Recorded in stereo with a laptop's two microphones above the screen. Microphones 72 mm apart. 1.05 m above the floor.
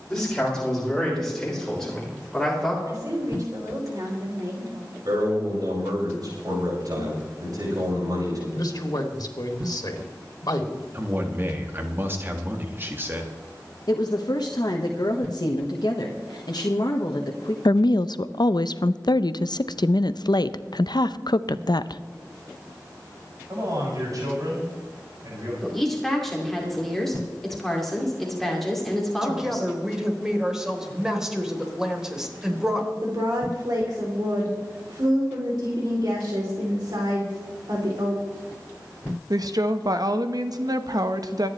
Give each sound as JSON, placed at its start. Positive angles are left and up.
{"t": 0.1, "sound": "a man speaking", "side_deg": 10, "distance_m": 4.5}
{"t": 2.9, "sound": "a woman speaking", "side_deg": -50, "distance_m": 3.5}
{"t": 5.0, "sound": "a man speaking", "side_deg": -60, "distance_m": 6.0}
{"t": 8.6, "sound": "a man speaking", "side_deg": 60, "distance_m": 2.5}
{"t": 10.9, "sound": "a man speaking", "side_deg": -30, "distance_m": 1.4}
{"t": 13.9, "sound": "a woman speaking", "side_deg": 65, "distance_m": 1.3}
{"t": 17.6, "sound": "a woman speaking", "side_deg": 75, "distance_m": 0.6}
{"t": 23.5, "sound": "a man speaking", "side_deg": -55, "distance_m": 6.5}
{"t": 25.6, "sound": "a woman speaking", "side_deg": 5, "distance_m": 2.5}
{"t": 29.2, "sound": "a woman speaking", "side_deg": -10, "distance_m": 3.5}
{"t": 33.0, "sound": "a woman speaking", "side_deg": -70, "distance_m": 3.0}
{"t": 39.3, "sound": "a woman speaking", "side_deg": -65, "distance_m": 1.1}